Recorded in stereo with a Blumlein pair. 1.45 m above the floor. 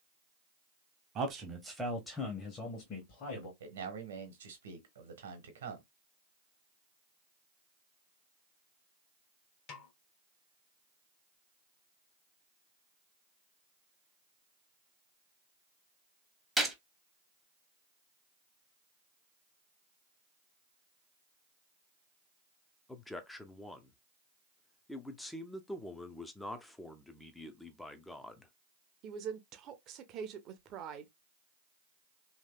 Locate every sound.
1.1 s a man speaking: 30° right, 0.9 m; by 3.5 s 45° left, 1.4 m
3.6 s a man speaking: 65° right, 1.1 m
9.7 s a snare drum: 35° left, 1.0 m
16.6 s a gunshot: 5° right, 0.9 m
22.9 s a man speaking: 5° left, 0.6 m
29.0 s a woman speaking: 35° right, 0.7 m